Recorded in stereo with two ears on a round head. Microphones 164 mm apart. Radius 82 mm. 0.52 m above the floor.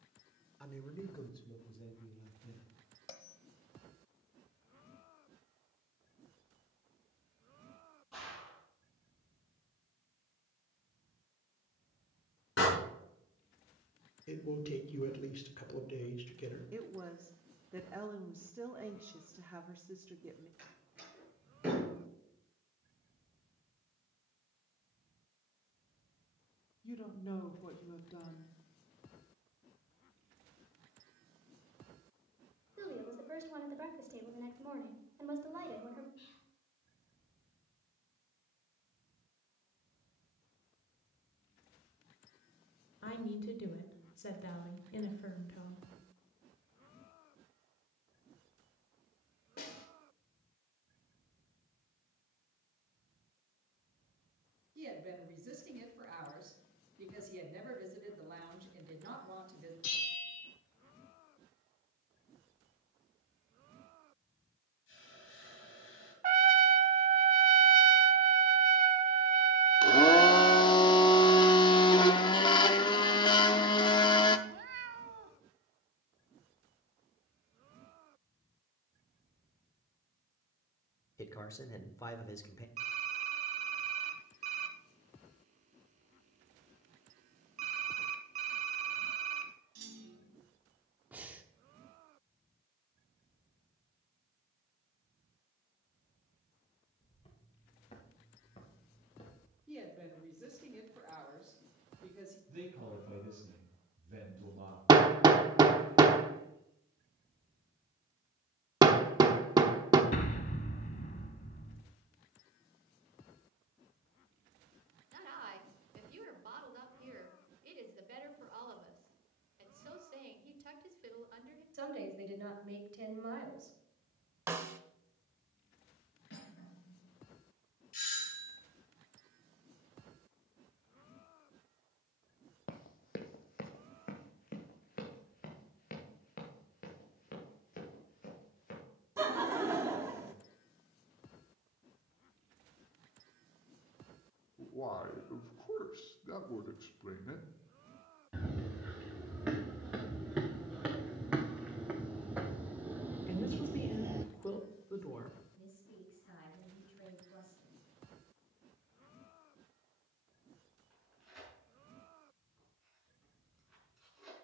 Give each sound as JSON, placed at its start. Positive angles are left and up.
{"t": 0.6, "sound": "a man speaking", "side_deg": 5, "distance_m": 1.1}
{"t": 3.1, "sound": "a bell", "side_deg": 30, "distance_m": 0.9}
{"t": 8.1, "sound": "a gunshot", "side_deg": 0, "distance_m": 7.5}
{"t": 12.6, "sound": "a door slam", "side_deg": 70, "distance_m": 4.5}
{"t": 14.3, "sound": "a man speaking", "side_deg": 40, "distance_m": 1.7}
{"t": 16.7, "sound": "a woman speaking", "side_deg": -10, "distance_m": 0.8}
{"t": 20.6, "sound": "a door slam", "side_deg": -5, "distance_m": 7.5}
{"t": 26.8, "sound": "a woman speaking", "side_deg": 25, "distance_m": 1.0}
{"t": 32.8, "sound": "a woman speaking", "side_deg": -15, "distance_m": 2.5}
{"t": 36.2, "sound": "whispering", "side_deg": 70, "distance_m": 4.5}
{"t": 43.0, "sound": "a woman speaking", "side_deg": 65, "distance_m": 1.5}
{"t": 49.6, "sound": "a snare drum", "side_deg": 50, "distance_m": 2.0}
{"t": 54.8, "sound": "a woman speaking", "side_deg": -55, "distance_m": 4.0}
{"t": 59.8, "sound": "a bell", "side_deg": 80, "distance_m": 5.5}
{"t": 64.9, "sound": "a hiss", "side_deg": 75, "distance_m": 6.5}
{"t": 66.2, "sound": "a trumpet", "side_deg": -45, "distance_m": 0.7}
{"t": 69.8, "sound": "a blender", "side_deg": 25, "distance_m": 0.6}
{"t": 74.5, "sound": "a cat meowing", "side_deg": -60, "distance_m": 0.7}
{"t": 81.2, "sound": "a man speaking", "side_deg": 20, "distance_m": 1.3}
{"t": 82.8, "sound": "typing on a keyboard", "side_deg": -45, "distance_m": 1.2}
{"t": 89.8, "sound": "a clunk", "side_deg": -75, "distance_m": 2.5}
{"t": 91.1, "sound": "breathing", "side_deg": -10, "distance_m": 0.9}
{"t": 97.0, "sound": "footsteps", "side_deg": 30, "distance_m": 4.5}
{"t": 99.7, "sound": "a woman speaking", "side_deg": -5, "distance_m": 1.7}
{"t": 102.5, "sound": "a man speaking", "side_deg": -45, "distance_m": 3.5}
{"t": 104.9, "sound": "hammering", "side_deg": -25, "distance_m": 1.1}
{"t": 110.1, "sound": "an explosion", "side_deg": 45, "distance_m": 1.2}
{"t": 115.1, "sound": "a woman speaking", "side_deg": -50, "distance_m": 1.7}
{"t": 121.7, "sound": "a woman speaking", "side_deg": -65, "distance_m": 3.0}
{"t": 124.5, "sound": "a snare drum", "side_deg": -15, "distance_m": 0.9}
{"t": 126.3, "sound": "cutlery clinking", "side_deg": 65, "distance_m": 5.5}
{"t": 127.9, "sound": "a doorbell", "side_deg": 50, "distance_m": 2.5}
{"t": 132.7, "sound": "running footsteps", "side_deg": 50, "distance_m": 0.9}
{"t": 139.2, "sound": "laughter", "side_deg": -15, "distance_m": 0.9}
{"t": 144.6, "sound": "a man speaking", "side_deg": 25, "distance_m": 1.0}
{"t": 148.3, "sound": "running footsteps", "side_deg": -5, "distance_m": 4.0}
{"t": 153.3, "sound": "a woman speaking", "side_deg": 10, "distance_m": 1.6}
{"t": 155.6, "sound": "a woman speaking", "side_deg": 75, "distance_m": 5.5}
{"t": 160.9, "sound": "tearing paper", "side_deg": 0, "distance_m": 6.0}